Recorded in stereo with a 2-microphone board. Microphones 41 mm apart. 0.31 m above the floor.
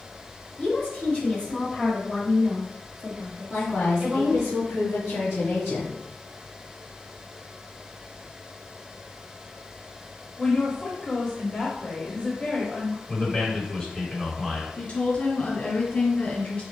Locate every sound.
0.6 s a woman speaking: 35° left (ahead or behind), 1.6 m; by 4.5 s 5° right (ahead or behind), 2 m
3.5 s a woman speaking: 60° left (ahead or behind), 2.0 m
10.4 s a woman speaking: 25° left (ahead or behind), 0.9 m
13.1 s a man speaking: 20° left (ahead or behind), 1.7 m
14.8 s a woman speaking: 40° left (ahead or behind), 1.7 m